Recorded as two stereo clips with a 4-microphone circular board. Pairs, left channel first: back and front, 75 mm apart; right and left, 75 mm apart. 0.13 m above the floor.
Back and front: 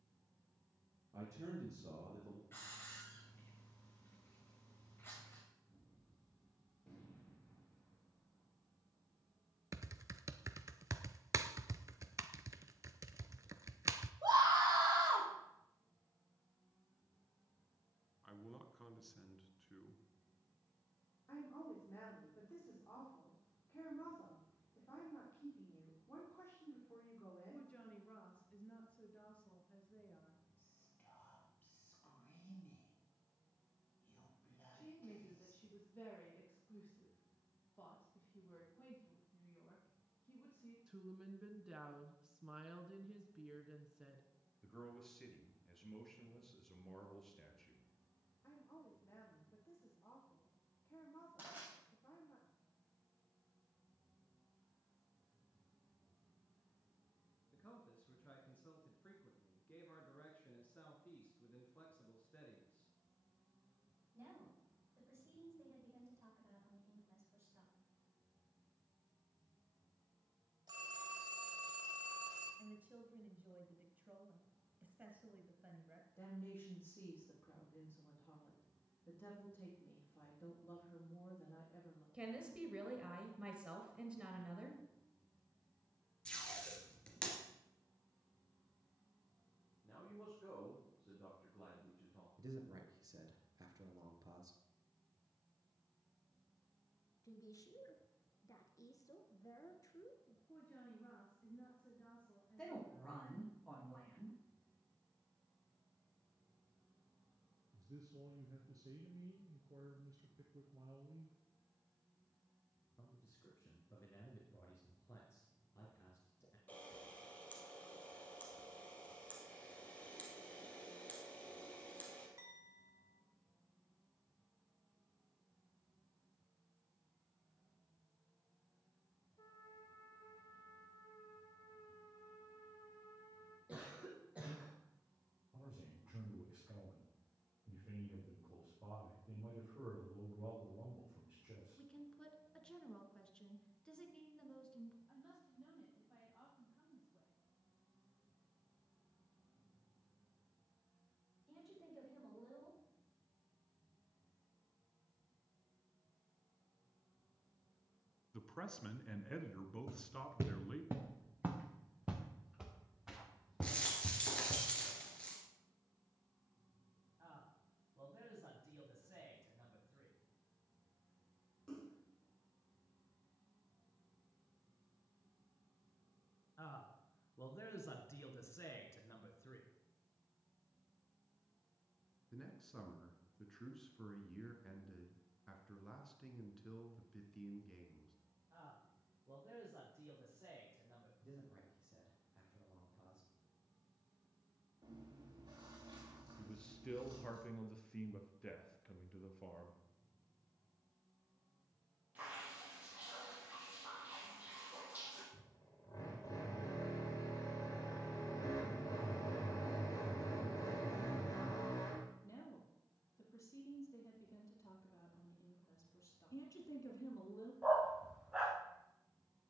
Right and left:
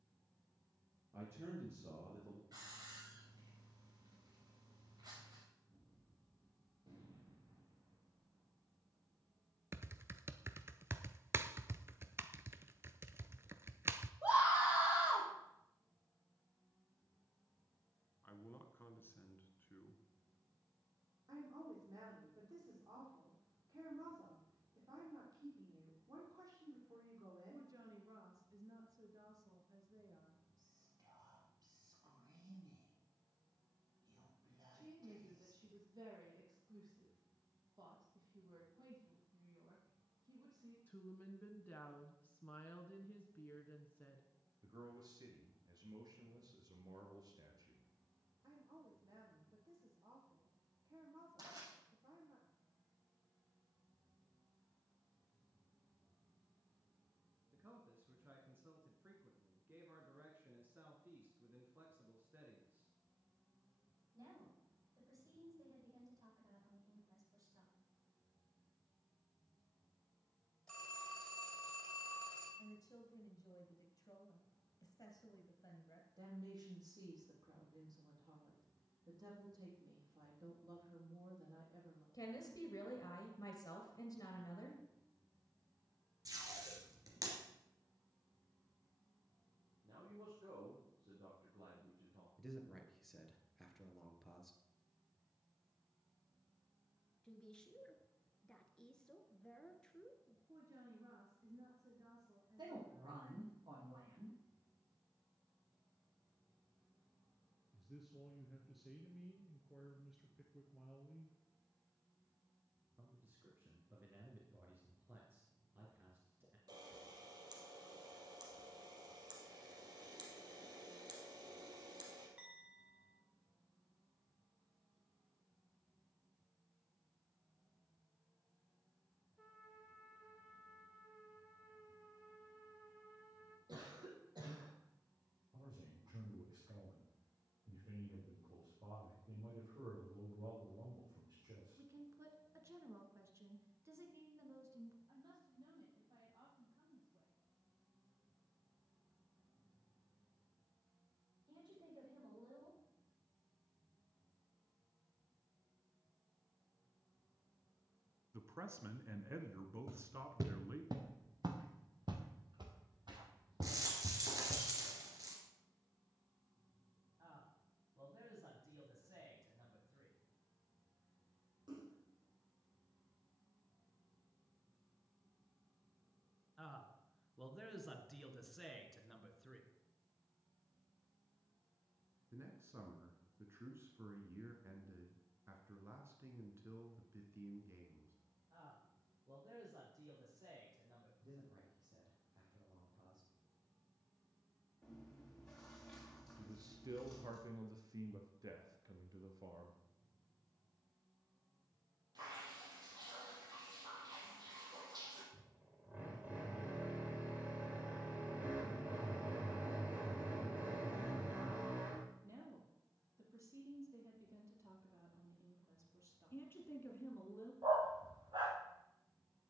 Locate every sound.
1.1 s a man speaking: 35° left, 3 m; by 2.4 s 45° left, 4 m
2.5 s a hiss: 120° left, 5.5 m
5.7 s a gunshot: 100° left, 6.5 m
9.7 s typing on a keyboard: 40° left, 0.5 m
14.2 s a scream: 20° left, 4 m
18.2 s a man speaking: 95° right, 1.2 m
21.3 s a woman speaking: 125° left, 4.5 m
27.5 s a woman speaking: 110° left, 2.5 m
30.6 s whispering: 115° left, 4.5 m
34.7 s a woman speaking: 115° left, 5 m
40.9 s a woman speaking: 65° right, 1.2 m
44.6 s a man speaking: 95° left, 3 m
48.4 s a woman speaking: 125° left, 3.5 m
51.4 s crushing: 65° left, 8 m
57.5 s a man speaking: 130° left, 1.6 m
64.1 s a woman speaking: 55° left, 8.5 m
70.7 s a phone ringing: 10° right, 4.5 m
72.6 s a woman speaking: 60° right, 2 m
76.2 s a woman speaking: 115° left, 5 m
82.1 s a woman speaking: 70° right, 2 m
86.2 s tape being pulled: 105° left, 2.5 m
89.8 s a man speaking: 95° left, 5 m
92.4 s a man speaking: 5° right, 2 m
97.2 s a woman speaking: 165° right, 1.7 m
100.5 s a woman speaking: 115° left, 2.5 m
102.6 s a woman speaking: 100° left, 6 m
107.7 s a man speaking: 5° left, 1.7 m
113.0 s a man speaking: 140° left, 2.5 m
116.7 s a camera shutter: 110° left, 2.5 m
122.4 s a clink: 20° left, 1.3 m
129.4 s a trumpet: 170° left, 3.5 m
133.7 s a cough: 70° left, 6 m
135.5 s a man speaking: 70° left, 6 m
141.8 s a woman speaking: 110° left, 2 m
145.1 s a woman speaking: 75° left, 6.5 m
151.5 s a woman speaking: 90° left, 7 m
158.3 s a man speaking: 105° left, 1.2 m
159.9 s footsteps: 45° left, 2 m; by 164.6 s 95° left, 3.5 m
163.6 s a rattle: 110° left, 2.5 m
167.2 s a man speaking: 50° left, 7.5 m
171.7 s a splash: 100° left, 5 m
176.6 s a man speaking: 175° right, 1.8 m
182.3 s a man speaking: 95° left, 1.9 m
188.5 s a man speaking: 50° left, 5.5 m
191.2 s a man speaking: 75° left, 6 m
194.8 s chewing: 10° right, 4 m
196.4 s a man speaking: 105° left, 2.0 m
202.2 s dripping: 65° left, 5 m
205.3 s a drill: 155° left, 3.5 m
212.2 s a woman speaking: 135° left, 4 m
216.3 s a woman speaking: 145° right, 3 m
217.6 s a dog barking: 80° left, 3 m